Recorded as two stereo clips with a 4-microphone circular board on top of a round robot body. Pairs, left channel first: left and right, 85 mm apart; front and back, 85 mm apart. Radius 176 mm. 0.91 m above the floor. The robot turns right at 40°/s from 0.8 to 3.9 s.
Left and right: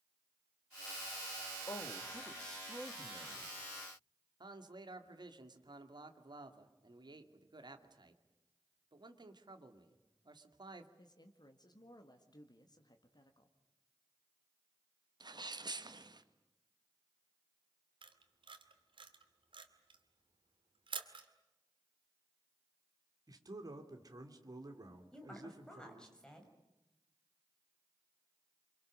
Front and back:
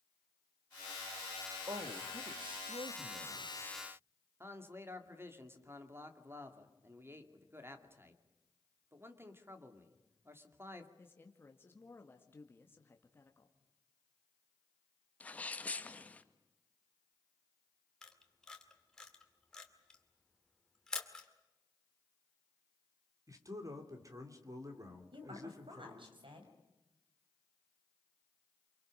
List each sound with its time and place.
1.7 s a man speaking: 140° left, 1.7 m; by 3.5 s 150° right, 1.7 m
4.4 s a man speaking: 120° right, 2.5 m
11.0 s a man speaking: 60° left, 2 m
15.2 s a sneeze: 70° right, 2 m
18.0 s a camera shutter: 80° right, 2 m
23.3 s a man speaking: 130° right, 3 m
25.1 s a woman speaking: 170° left, 6.5 m